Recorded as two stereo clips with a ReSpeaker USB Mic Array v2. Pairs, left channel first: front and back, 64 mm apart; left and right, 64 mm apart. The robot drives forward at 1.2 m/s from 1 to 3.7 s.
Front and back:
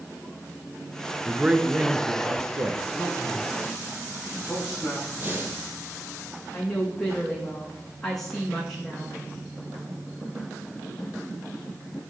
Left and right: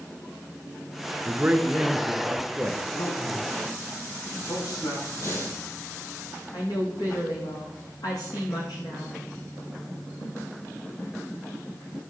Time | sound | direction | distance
1.3 | a man speaking | 105° right | 1.4 m
2.9 | a man speaking | 85° left | 8.5 m
5.2 | breathing | 125° left | 4 m
6.5 | a woman speaking | 85° left | 7 m